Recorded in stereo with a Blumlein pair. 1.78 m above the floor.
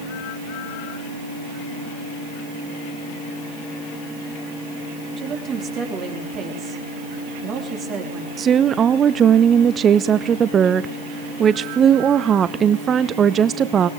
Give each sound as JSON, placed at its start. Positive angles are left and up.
{"t": 5.2, "sound": "a woman speaking", "azimuth_deg": -30, "distance_m": 4.5}
{"t": 8.4, "sound": "a woman speaking", "azimuth_deg": -25, "distance_m": 0.6}